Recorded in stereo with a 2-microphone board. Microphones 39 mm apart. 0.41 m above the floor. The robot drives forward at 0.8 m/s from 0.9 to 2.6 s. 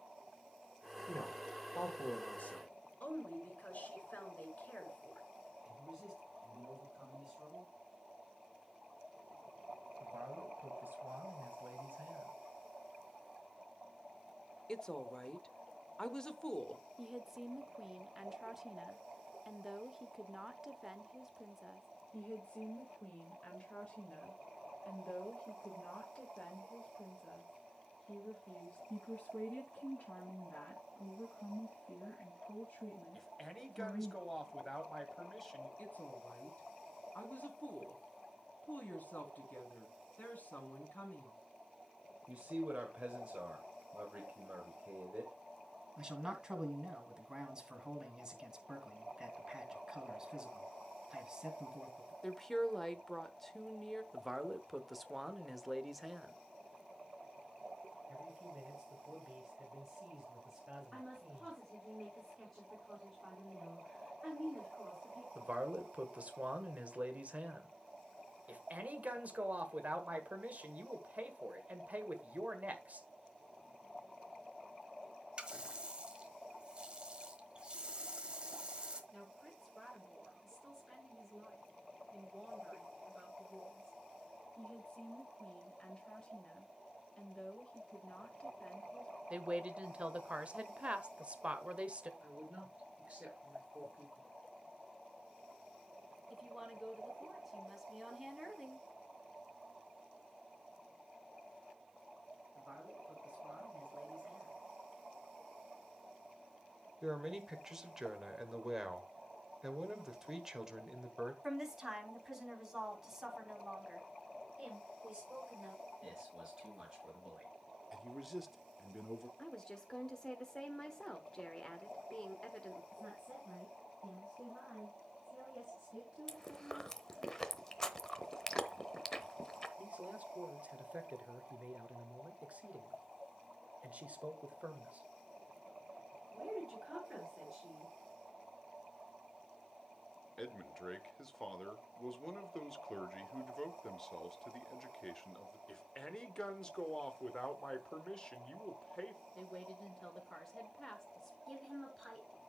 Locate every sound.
1.1 s a man speaking: 45° left (ahead or behind), 1.7 m; by 2.8 s 35° left (ahead or behind), 2 m
3.0 s a woman speaking: 40° left (ahead or behind), 4.5 m
5.7 s a man speaking: 15° right (ahead or behind), 5 m
10.0 s a man speaking: 65° right (ahead or behind), 2.5 m
14.7 s a woman speaking: 20° left (ahead or behind), 0.8 m
17.0 s a woman speaking: 10° right (ahead or behind), 0.8 m
22.1 s a woman speaking: 30° left (ahead or behind), 1.5 m
28.9 s a woman speaking: 40° left (ahead or behind), 3.5 m
33.1 s a man speaking: 5° left (ahead or behind), 2 m
35.8 s a woman speaking: 50° left (ahead or behind), 4 m
42.3 s a man speaking: 30° right (ahead or behind), 1.6 m
46.0 s a man speaking: 20° right (ahead or behind), 3 m
52.2 s a woman speaking: 10° left (ahead or behind), 1.0 m
54.1 s a man speaking: centre (ahead or behind), 0.9 m
58.1 s a man speaking: 15° right (ahead or behind), 1.6 m
60.9 s a woman speaking: centre (ahead or behind), 5 m
65.3 s a man speaking: 40° right (ahead or behind), 1.7 m
68.5 s a man speaking: 45° right (ahead or behind), 1.6 m
75.4 s a running tap: 25° right (ahead or behind), 1.3 m
79.1 s a woman speaking: 10° left (ahead or behind), 3 m
84.6 s a woman speaking: 25° left (ahead or behind), 1.5 m
89.3 s a woman speaking: 35° right (ahead or behind), 1.2 m
92.2 s a woman speaking: 25° right (ahead or behind), 6.5 m
96.3 s a woman speaking: 5° right (ahead or behind), 3 m
102.5 s a man speaking: 30° right (ahead or behind), 7 m
107.0 s a man speaking: 15° right (ahead or behind), 1.5 m
111.4 s a woman speaking: 10° right (ahead or behind), 3 m
114.6 s a woman speaking: 25° right (ahead or behind), 7.5 m
116.0 s a man speaking: 20° right (ahead or behind), 5.5 m
117.9 s a man speaking: 5° right (ahead or behind), 0.8 m
119.4 s a woman speaking: 15° left (ahead or behind), 1.0 m
122.9 s a woman speaking: 10° right (ahead or behind), 4 m
126.3 s chewing: 15° left (ahead or behind), 0.8 m
129.8 s a man speaking: 40° right (ahead or behind), 1.2 m
136.3 s a woman speaking: 10° right (ahead or behind), 7 m
140.4 s a man speaking: 15° left (ahead or behind), 0.9 m
145.7 s a man speaking: 20° left (ahead or behind), 1.1 m
149.3 s a woman speaking: 15° left (ahead or behind), 1.3 m
151.5 s a woman speaking: 5° left (ahead or behind), 5.5 m